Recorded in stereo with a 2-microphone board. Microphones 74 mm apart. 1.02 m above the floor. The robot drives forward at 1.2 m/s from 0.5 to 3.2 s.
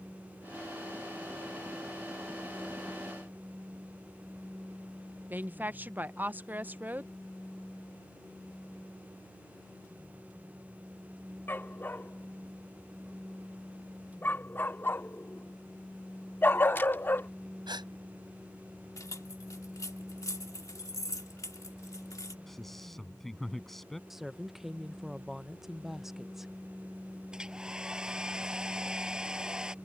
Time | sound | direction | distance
5.3 | a woman speaking | 25° right (ahead or behind) | ?
11.5 | a dog barking | 25° left (ahead or behind) | ?
17.7 | a gasp | 85° right | ?
19.0 | keys jangling | 50° left (ahead or behind) | ?
22.5 | a man speaking | centre (ahead or behind) | ?
24.1 | a woman speaking | 5° right (ahead or behind) | ?
27.3 | a hair dryer | 10° right (ahead or behind) | ?